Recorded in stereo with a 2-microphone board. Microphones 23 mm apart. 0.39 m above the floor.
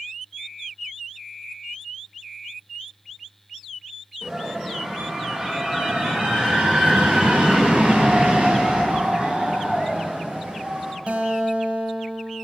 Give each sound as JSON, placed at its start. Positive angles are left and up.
{"t": 4.2, "sound": "a scream", "side_deg": -25, "distance_m": 4.5}
{"t": 11.1, "sound": "a guitar", "side_deg": -65, "distance_m": 1.9}